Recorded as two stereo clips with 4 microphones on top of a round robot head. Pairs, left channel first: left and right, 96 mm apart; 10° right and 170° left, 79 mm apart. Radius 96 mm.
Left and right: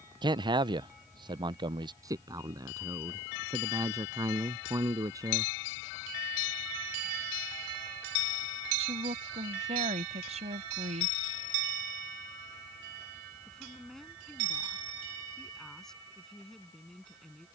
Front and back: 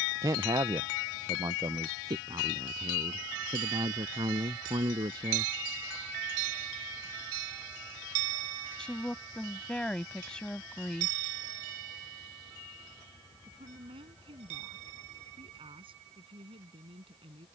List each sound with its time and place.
0.2 s a man speaking: 135° right
2.0 s a man speaking: 145° right
8.8 s a woman speaking: 90° right
13.5 s a woman speaking: 175° left